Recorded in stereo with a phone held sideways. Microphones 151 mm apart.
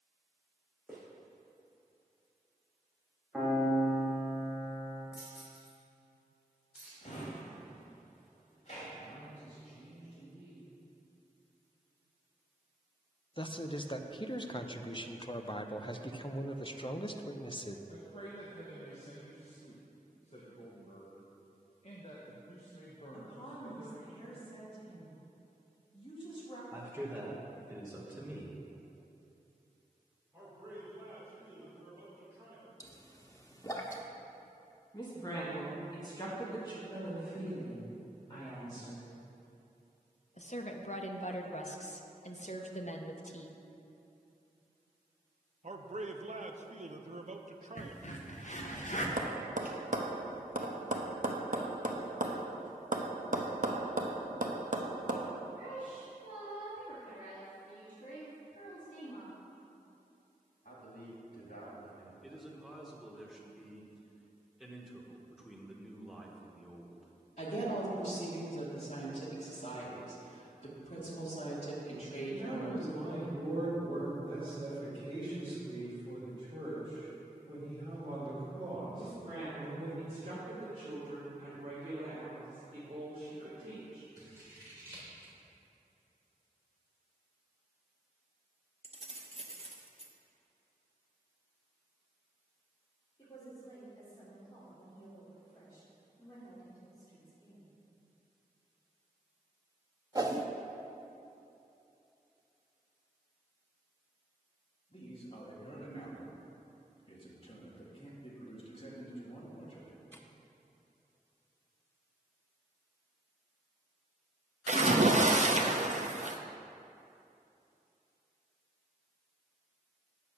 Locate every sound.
0.9 s footsteps: 5° right (ahead or behind), 3 m
3.3 s a piano: 5° right (ahead or behind), 2.5 m
5.1 s keys jangling: 5° right (ahead or behind), 3.5 m
7.0 s a drawer: 50° left (ahead or behind), 3.5 m
9.0 s a man speaking: 45° left (ahead or behind), 3 m
13.4 s a man speaking: 35° left (ahead or behind), 0.5 m
17.9 s a man speaking: 45° left (ahead or behind), 1.2 m
23.1 s a woman speaking: 35° left (ahead or behind), 2.5 m
26.7 s a man speaking: 15° right (ahead or behind), 1.3 m
30.3 s a man speaking: 15° right (ahead or behind), 3 m
32.8 s a pop: 20° left (ahead or behind), 0.9 m
34.9 s a woman speaking: 30° left (ahead or behind), 1.3 m
36.9 s a woman speaking: 30° left (ahead or behind), 3 m
40.4 s a woman speaking: 50° left (ahead or behind), 0.7 m
45.6 s a man speaking: 50° right (ahead or behind), 0.7 m
47.8 s a crack: 55° left (ahead or behind), 0.9 m
49.2 s tapping: 60° right (ahead or behind), 0.8 m
55.5 s a woman speaking: 60° left (ahead or behind), 2.5 m
60.6 s a man speaking: 75° left (ahead or behind), 2.5 m
62.2 s a man speaking: 5° right (ahead or behind), 1.0 m
67.4 s a woman speaking: 50° left (ahead or behind), 2 m
72.3 s a man speaking: 40° right (ahead or behind), 3.5 m
78.9 s a woman speaking: 45° right (ahead or behind), 2 m
84.2 s scissors: 15° right (ahead or behind), 3 m
88.8 s keys jangling: 45° right (ahead or behind), 0.9 m
93.2 s a woman speaking: 25° left (ahead or behind), 3 m
100.2 s a whoosh: 25° right (ahead or behind), 0.6 m
104.9 s a man speaking: 40° left (ahead or behind), 1.8 m
110.1 s tapping: 15° left (ahead or behind), 0.7 m
114.7 s a splash: 55° right (ahead or behind), 0.6 m